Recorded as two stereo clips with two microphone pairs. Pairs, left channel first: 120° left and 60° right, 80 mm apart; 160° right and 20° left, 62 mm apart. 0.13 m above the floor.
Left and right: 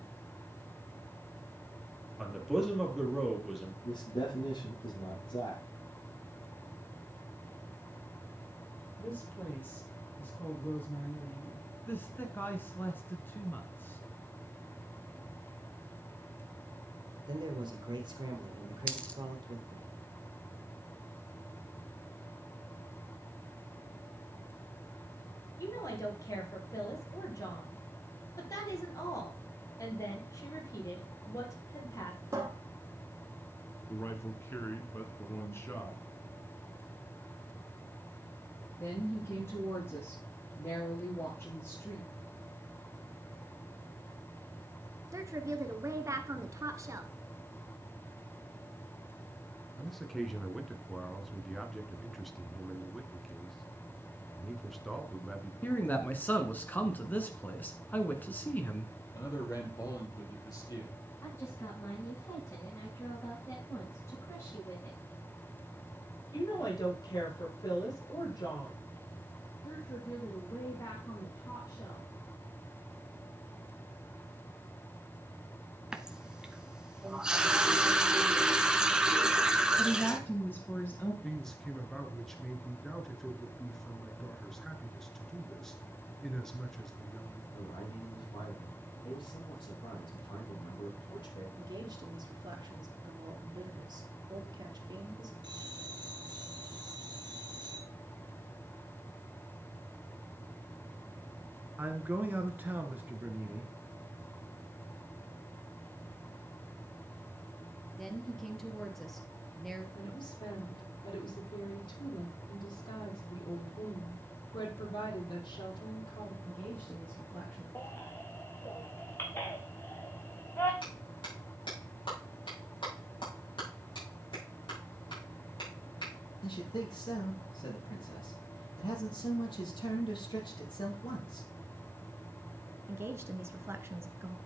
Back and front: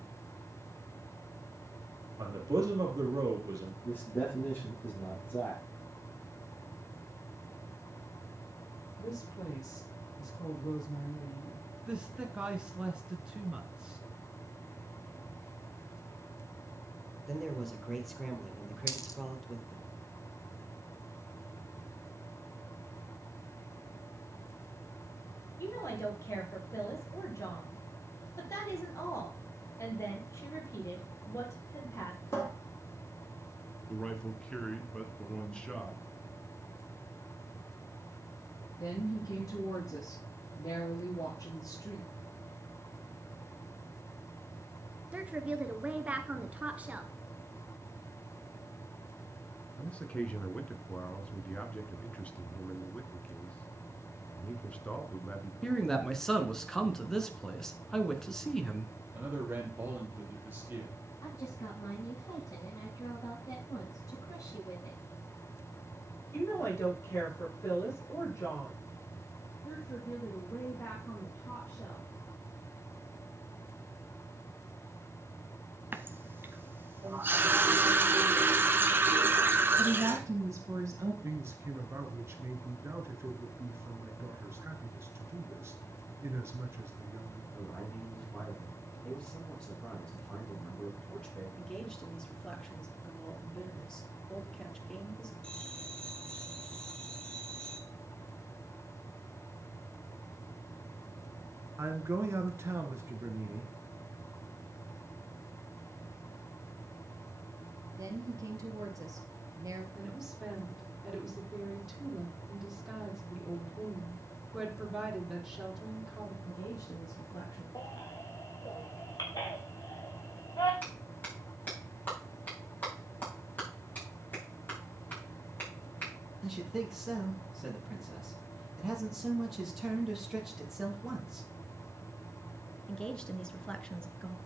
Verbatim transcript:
On the bosom of the robe was a... This definition is not exact. This place is called Rosemary Lane. This thick ice lasted two months. Then there was a great scrambling, and the crickets frolicked with them. You know I don't care for Phyllis or John. But that isn't all. And then she repeated what had happened. The rifle carried but the one shot. Then he came towards us, narrowly watching the street. Search revealed it way back on the top shelf. On this occasion, I went to Quarles with the object of interesting him in the Whitney case. And he forestalled with Labby. Hearing that my son was come to this place, I went to see him. Another ran bawling with the steer. I've just got my new phaeton, and I drove out that once to crush you with it. You know I don't care for Phyllis or John. Search revealed it way back on the top shelf. But his acting was for his own. Things came about which made me doubt if it would be for my daughter's happiness to do this, inasmuch as the young... Arriving with Violet, I was somewhat surprised to find a number of portraits engaged in these reflections of gall and bitterness, both catch game visitors. I'm going out of town, Mister Bernini. Then he came towards us, narrowly. And it was found that it was the fairy Tula, in disguise of the old woman, who had provided that shelter and calm engaged in these reflections. I should think so, said the princess. It hasn't so much as turned or stretched itself once. Engaged in these reflections of gall.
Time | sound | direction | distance
2.2 | a man speaking | 30° left | 2.5 m
3.8 | a man speaking | 140° left | 6 m
9.0 | a woman speaking | 175° right | 4 m
11.9 | a man speaking | 80° left | 1.3 m
17.3 | a man speaking | 75° right | 3 m
18.9 | a dropped coin | 170° right | 1.0 m
25.6 | a woman speaking | 165° left | 4 m
32.3 | a cupboard door | 115° right | 3 m
33.9 | a man speaking | 135° left | 1.7 m
38.8 | a woman speaking | straight behind | 7 m
45.1 | a woman speaking | 35° right | 1.5 m
49.8 | a man speaking | 160° right | 1.1 m
55.6 | a man speaking | 130° left | 1.5 m
59.1 | a man speaking | 80° left | 4 m
61.2 | a woman speaking | 175° left | 7.5 m
66.3 | a woman speaking | 160° left | 5.5 m
69.6 | a woman speaking | 160° left | 2.5 m
75.9 | a running tap | 15° left | 0.9 m
79.8 | a woman speaking | 55° left | 4 m
81.2 | a man speaking | 40° left | 2 m
87.5 | a man speaking | 125° left | 5 m
91.6 | a woman speaking | 85° right | 3.5 m
95.4 | a bell | 85° right | 1.7 m
101.8 | a man speaking | straight ahead | 1.8 m
108.0 | a woman speaking | 35° left | 2 m
110.0 | a woman speaking | 105° left | 5 m
116.5 | a woman speaking | 170° right | 3.5 m
117.8 | a baby crying | straight behind | 2 m
120.8 | a clap | 135° left | 7 m
126.4 | a man speaking | 105° left | 4.5 m
132.9 | a woman speaking | 95° right | 1.2 m